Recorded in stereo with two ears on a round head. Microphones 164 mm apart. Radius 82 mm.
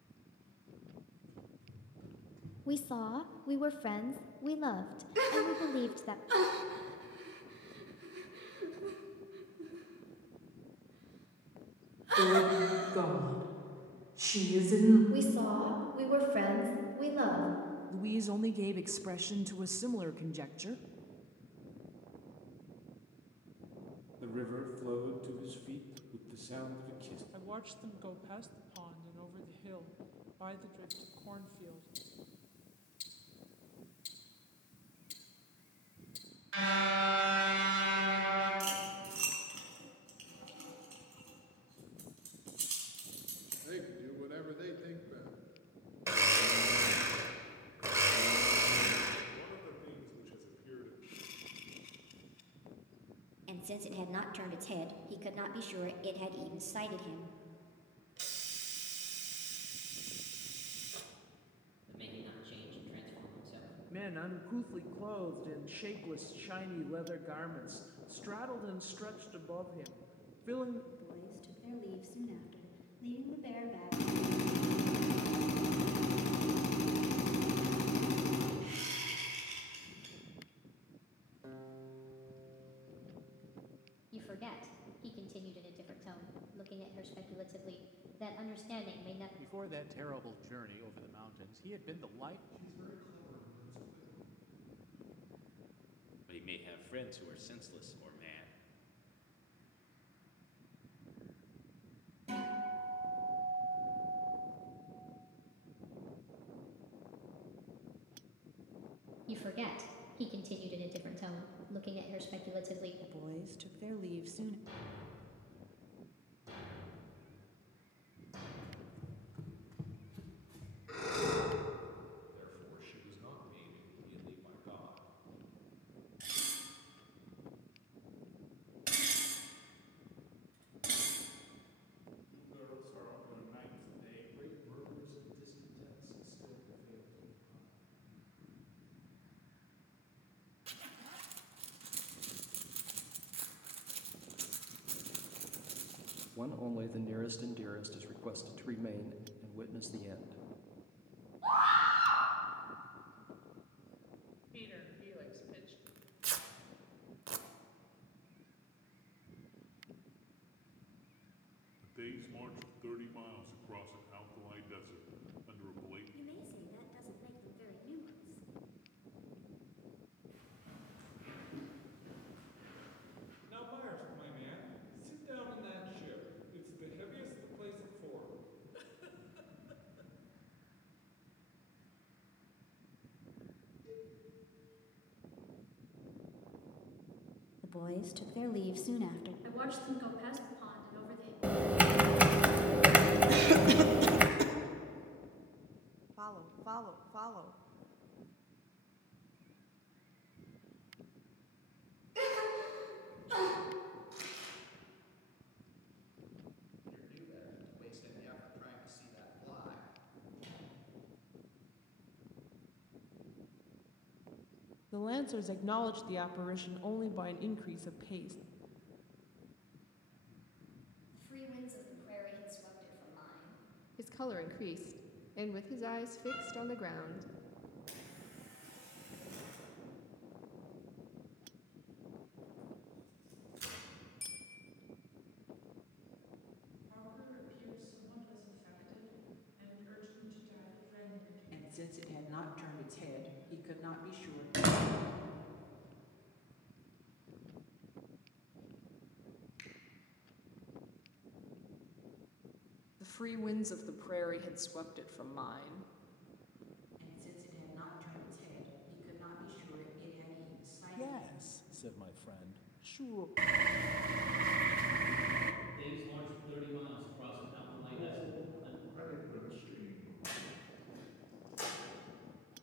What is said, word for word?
We saw, we were friends, we loved, and we believed that... Oh God, she is in... We saw, we were friends, we loved. Louise only gave expression to a similar conjecture. The river flowed to his feet with the sound of a kiss. I watched them go past the pond and over the hill, by the drifted cornfield. They can do whatever they think better. One of the things which has appeared. And since it had not turned its head, he could not be sure it had even sighted him. Men uncouthly clothed in shapeless, shiny leather garments straddled and stretched above him, filling... The boys took their leave soon after, leaving the bear back. You forget, he continued in a different tone, looking at her speculatively, that understanding may not... Before that terrible journey over the mountains, he had been the light... She's very clever. But he may have friends who are senseless or mad. You forget, he continued in a different tone, looking at her speculatively. The boys took their leave soon. One only, the nearest and dearest, is requested to remain and witness the end. Peter, Felix, pitch. A day's march of thirty miles across an alkali desert under a blatant... You may say that doesn't make them very numerous. Now, Myers, my man, sit down in that ship. It's the heaviest the place affords. The boys took their leave soon after. I watched them go past the pond and over the hill. Follow, follow, follow. The Lancers acknowledged the apparition only by an increase of pace. The free winds of the prairie had swept it from mine. His color increased, and with his eyes fixed on the ground, Parker appears somewhat less affected and urged him to dive the friend. And since it had not turned its head, he could not be sure. The free winds of the prairie had swept it from mine. And since it had not turned its head, he could not be sure it had even sighted. Yes, said my friend. Sure. Dave's marched thirty miles across an alkali desert.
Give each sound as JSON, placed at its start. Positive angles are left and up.
{"t": 1.3, "sound": "running footsteps", "side_deg": -55, "distance_m": 3.5}
{"t": 2.7, "sound": "a woman speaking", "side_deg": 25, "distance_m": 0.6}
{"t": 5.2, "sound": "a gasp", "side_deg": -60, "distance_m": 1.3}
{"t": 12.2, "sound": "a woman speaking", "side_deg": -20, "distance_m": 2.5}
{"t": 15.1, "sound": "a woman speaking", "side_deg": -45, "distance_m": 3.0}
{"t": 17.9, "sound": "a woman speaking", "side_deg": -15, "distance_m": 0.5}
{"t": 24.2, "sound": "a man speaking", "side_deg": -35, "distance_m": 1.2}
{"t": 27.3, "sound": "a woman speaking", "side_deg": -30, "distance_m": 0.6}
{"t": 30.9, "sound": "ticking", "side_deg": 45, "distance_m": 1.8}
{"t": 36.5, "sound": "a car horn", "side_deg": -85, "distance_m": 6.5}
{"t": 38.6, "sound": "cutlery clinking", "side_deg": -85, "distance_m": 3.5}
{"t": 43.6, "sound": "a man speaking", "side_deg": -55, "distance_m": 1.5}
{"t": 46.1, "sound": "a blender", "side_deg": -15, "distance_m": 1.5}
{"t": 49.3, "sound": "a man speaking", "side_deg": 50, "distance_m": 1.9}
{"t": 51.0, "sound": "a whoosh", "side_deg": 55, "distance_m": 1.8}
{"t": 53.5, "sound": "a woman speaking", "side_deg": -35, "distance_m": 1.1}
{"t": 58.2, "sound": "a hiss", "side_deg": -65, "distance_m": 1.1}
{"t": 61.9, "sound": "a man speaking", "side_deg": -35, "distance_m": 3.0}
{"t": 63.9, "sound": "a woman speaking", "side_deg": -10, "distance_m": 0.8}
{"t": 70.9, "sound": "a woman speaking", "side_deg": 35, "distance_m": 2.0}
{"t": 73.9, "sound": "a drill", "side_deg": 40, "distance_m": 2.5}
{"t": 78.6, "sound": "a whoosh", "side_deg": -40, "distance_m": 4.5}
{"t": 81.4, "sound": "a guitar", "side_deg": -20, "distance_m": 1.3}
{"t": 84.1, "sound": "a woman speaking", "side_deg": 5, "distance_m": 1.0}
{"t": 89.4, "sound": "a man speaking", "side_deg": -20, "distance_m": 0.6}
{"t": 92.5, "sound": "a man speaking", "side_deg": -65, "distance_m": 3.0}
{"t": 96.3, "sound": "a man speaking", "side_deg": 45, "distance_m": 1.1}
{"t": 102.3, "sound": "a guitar", "side_deg": -35, "distance_m": 5.5}
{"t": 109.3, "sound": "a woman speaking", "side_deg": -35, "distance_m": 1.0}
{"t": 113.0, "sound": "a woman speaking", "side_deg": -35, "distance_m": 0.7}
{"t": 114.7, "sound": "a thud", "side_deg": -20, "distance_m": 6.5}
{"t": 118.6, "sound": "running footsteps", "side_deg": -10, "distance_m": 2.0}
{"t": 120.9, "sound": "breathing", "side_deg": 0, "distance_m": 6.5}
{"t": 122.3, "sound": "a man speaking", "side_deg": -40, "distance_m": 3.0}
{"t": 126.2, "sound": "dishes clattering", "side_deg": -50, "distance_m": 2.0}
{"t": 132.2, "sound": "a woman speaking", "side_deg": 25, "distance_m": 4.5}
{"t": 134.3, "sound": "a man speaking", "side_deg": -15, "distance_m": 4.5}
{"t": 140.7, "sound": "a zipper", "side_deg": -35, "distance_m": 1.0}
{"t": 146.3, "sound": "a man speaking", "side_deg": -10, "distance_m": 1.0}
{"t": 151.4, "sound": "a scream", "side_deg": -30, "distance_m": 5.5}
{"t": 154.5, "sound": "a woman speaking", "side_deg": 5, "distance_m": 3.0}
{"t": 155.9, "sound": "tearing paper", "side_deg": -75, "distance_m": 0.9}
{"t": 161.8, "sound": "a man speaking", "side_deg": -15, "distance_m": 1.6}
{"t": 166.1, "sound": "a woman speaking", "side_deg": 70, "distance_m": 1.4}
{"t": 170.3, "sound": "footsteps", "side_deg": -45, "distance_m": 4.0}
{"t": 173.5, "sound": "a man speaking", "side_deg": -40, "distance_m": 3.0}
{"t": 178.7, "sound": "a giggle", "side_deg": 65, "distance_m": 1.8}
{"t": 183.8, "sound": "a cowbell", "side_deg": 20, "distance_m": 6.0}
{"t": 187.6, "sound": "a woman speaking", "side_deg": 25, "distance_m": 0.8}
{"t": 189.4, "sound": "a woman speaking", "side_deg": -75, "distance_m": 3.0}
{"t": 191.4, "sound": "typing on a keyboard", "side_deg": -10, "distance_m": 0.9}
{"t": 193.3, "sound": "a cough", "side_deg": -60, "distance_m": 1.4}
{"t": 196.2, "sound": "a woman speaking", "side_deg": -15, "distance_m": 0.5}
{"t": 202.2, "sound": "a gasp", "side_deg": -40, "distance_m": 3.0}
{"t": 204.1, "sound": "crumpling", "side_deg": -60, "distance_m": 6.5}
{"t": 206.8, "sound": "a man speaking", "side_deg": 45, "distance_m": 4.0}
{"t": 210.4, "sound": "a microwave", "side_deg": -40, "distance_m": 4.5}
{"t": 214.9, "sound": "a woman speaking", "side_deg": 20, "distance_m": 0.6}
{"t": 221.1, "sound": "a woman speaking", "side_deg": 30, "distance_m": 4.5}
{"t": 224.0, "sound": "a woman speaking", "side_deg": 20, "distance_m": 0.7}
{"t": 226.2, "sound": "a violin", "side_deg": -5, "distance_m": 6.5}
{"t": 227.9, "sound": "a camera shutter", "side_deg": -60, "distance_m": 5.0}
{"t": 234.2, "sound": "a bell", "side_deg": 0, "distance_m": 7.0}
{"t": 236.8, "sound": "a woman speaking", "side_deg": -50, "distance_m": 6.5}
{"t": 241.5, "sound": "a woman speaking", "side_deg": 45, "distance_m": 1.7}
{"t": 244.5, "sound": "a door slam", "side_deg": -65, "distance_m": 2.5}
{"t": 249.6, "sound": "a finger snap", "side_deg": 35, "distance_m": 3.0}
{"t": 253.0, "sound": "a woman speaking", "side_deg": 20, "distance_m": 0.9}
{"t": 257.0, "sound": "a woman speaking", "side_deg": -75, "distance_m": 6.0}
{"t": 261.0, "sound": "a man speaking", "side_deg": 25, "distance_m": 0.6}
{"t": 263.4, "sound": "a bird", "side_deg": -50, "distance_m": 1.1}
{"t": 265.6, "sound": "a man speaking", "side_deg": -35, "distance_m": 4.5}
{"t": 267.7, "sound": "a man speaking", "side_deg": -35, "distance_m": 7.0}
{"t": 270.2, "sound": "breathing", "side_deg": 15, "distance_m": 7.0}